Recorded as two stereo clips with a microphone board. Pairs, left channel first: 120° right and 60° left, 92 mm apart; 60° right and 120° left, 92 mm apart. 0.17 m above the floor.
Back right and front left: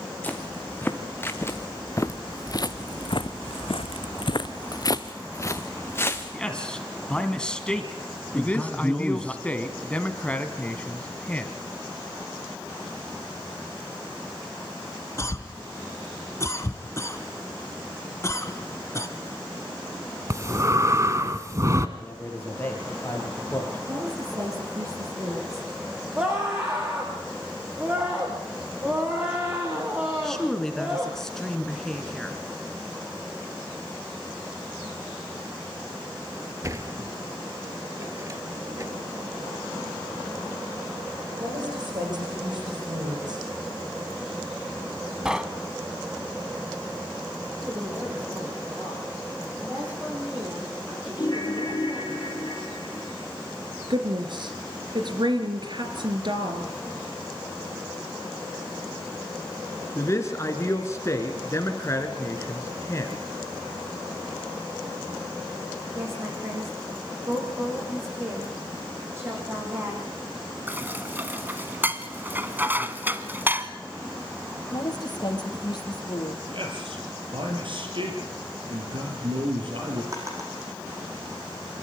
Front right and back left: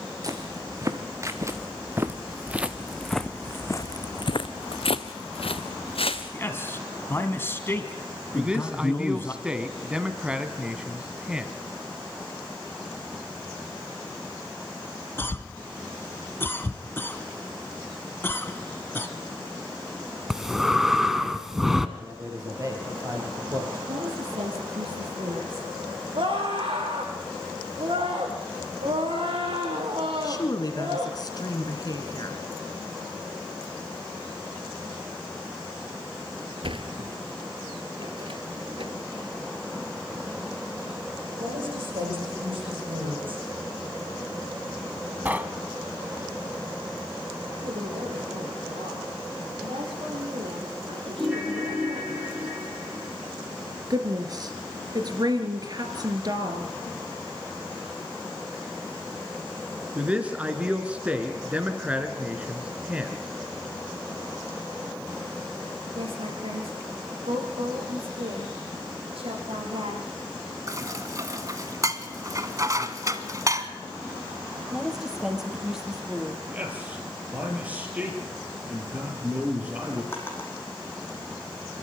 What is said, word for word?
Yes, by mistake. This ideal state, democratic nations have. Surely that is extreme behavior. What is the sense to finish this words? Goodness, it's raining cats and dogs. This ideal state, democratic nations can. Yes, my friends, both bold and still shalt thou laugh. Let us dispense with useless words. Yes, by mistake, and God knows I will.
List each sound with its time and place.
0.2 s footsteps: 170° left, 3 m; by 6.2 s 55° right, 2 m
6.3 s a man speaking: 50° right, 1.8 m
8.3 s a man speaking: 175° right, 1.2 m
15.2 s a cough: 105° right, 1.3 m
20.3 s breathing: 35° left, 1.2 m
22.0 s a man speaking: 170° left, 5 m
23.9 s a woman speaking: 110° left, 5 m
26.1 s a scream: 130° left, 10 m
30.2 s a woman speaking: 35° right, 2 m
36.6 s a sliding door: 115° left, 0.8 m
41.4 s a woman speaking: 100° left, 9.5 m
45.2 s knocking: 125° left, 1.1 m
47.6 s a woman speaking: 130° left, 6 m
51.2 s a ringtone: 165° right, 4 m
53.9 s a woman speaking: 80° left, 3 m
60.0 s a man speaking: 170° right, 2.5 m
66.0 s a woman speaking: 125° left, 8 m
70.7 s dishes clattering: 115° left, 1.0 m
74.7 s a woman speaking: 155° right, 5 m
76.5 s a man speaking: 45° left, 4.5 m
80.1 s a drawer: 5° left, 3.5 m